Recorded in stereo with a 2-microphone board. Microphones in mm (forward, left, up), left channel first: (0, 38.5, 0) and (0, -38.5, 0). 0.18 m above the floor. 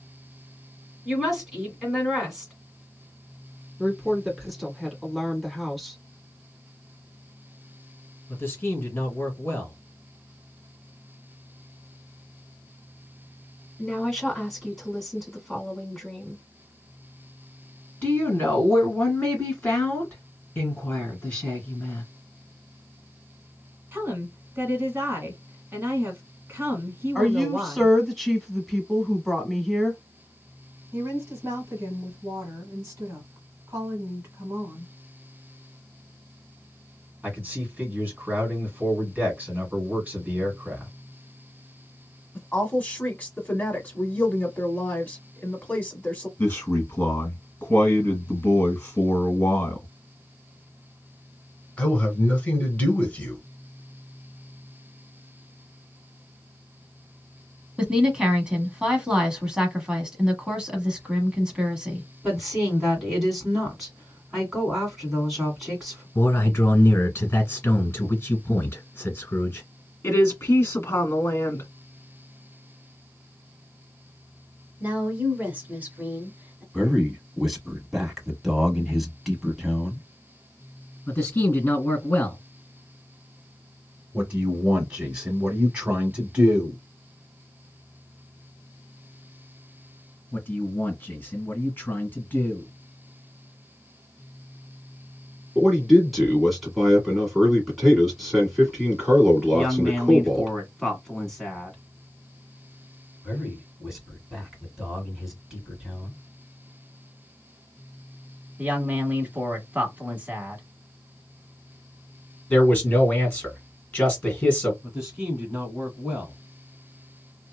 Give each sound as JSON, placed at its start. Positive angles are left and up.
{"t": 1.1, "sound": "a woman speaking", "side_deg": -5, "distance_m": 1.8}
{"t": 3.8, "sound": "a woman speaking", "side_deg": 0, "distance_m": 1.4}
{"t": 8.3, "sound": "a man speaking", "side_deg": 30, "distance_m": 1.6}
{"t": 13.8, "sound": "a woman speaking", "side_deg": 5, "distance_m": 1.6}
{"t": 18.0, "sound": "a woman speaking", "side_deg": 20, "distance_m": 1.7}
{"t": 23.9, "sound": "a woman speaking", "side_deg": -30, "distance_m": 1.3}
{"t": 27.1, "sound": "a woman speaking", "side_deg": 0, "distance_m": 1.1}
{"t": 30.9, "sound": "a woman speaking", "side_deg": -30, "distance_m": 1.5}
{"t": 37.2, "sound": "a man speaking", "side_deg": -20, "distance_m": 1.8}
{"t": 42.4, "sound": "a woman speaking", "side_deg": 20, "distance_m": 1.0}
{"t": 46.4, "sound": "a man speaking", "side_deg": 25, "distance_m": 1.8}
{"t": 51.8, "sound": "a man speaking", "side_deg": 20, "distance_m": 1.3}
{"t": 57.8, "sound": "a woman speaking", "side_deg": -10, "distance_m": 1.0}
{"t": 62.2, "sound": "a woman speaking", "side_deg": 0, "distance_m": 1.9}
{"t": 66.2, "sound": "a man speaking", "side_deg": 35, "distance_m": 1.3}
{"t": 70.0, "sound": "a woman speaking", "side_deg": 35, "distance_m": 1.5}
{"t": 74.8, "sound": "a woman speaking", "side_deg": -25, "distance_m": 1.2}
{"t": 76.7, "sound": "a man speaking", "side_deg": 0, "distance_m": 1.0}
{"t": 81.1, "sound": "a man speaking", "side_deg": 25, "distance_m": 2.0}
{"t": 84.1, "sound": "a man speaking", "side_deg": -20, "distance_m": 1.2}
{"t": 90.3, "sound": "a man speaking", "side_deg": 25, "distance_m": 1.6}
{"t": 95.5, "sound": "a man speaking", "side_deg": 0, "distance_m": 1.5}
{"t": 99.5, "sound": "a woman speaking", "side_deg": 5, "distance_m": 1.4}
{"t": 103.2, "sound": "a man speaking", "side_deg": -5, "distance_m": 1.9}
{"t": 108.6, "sound": "a woman speaking", "side_deg": -20, "distance_m": 1.1}
{"t": 112.5, "sound": "a man speaking", "side_deg": 20, "distance_m": 1.9}
{"t": 114.8, "sound": "a man speaking", "side_deg": -10, "distance_m": 1.7}